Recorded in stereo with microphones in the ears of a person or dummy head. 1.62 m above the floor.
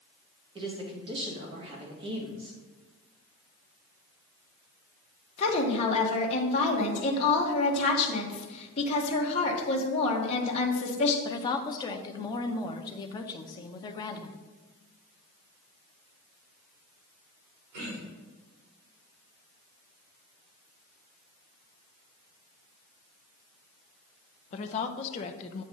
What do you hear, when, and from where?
0.6 s a man speaking: 30° right (ahead or behind), 2 m
5.4 s a woman speaking: 40° left (ahead or behind), 1.4 m
11.2 s a woman speaking: 25° left (ahead or behind), 0.5 m
17.7 s throat clearing: 70° right (ahead or behind), 2 m
24.5 s a woman speaking: 35° left (ahead or behind), 0.6 m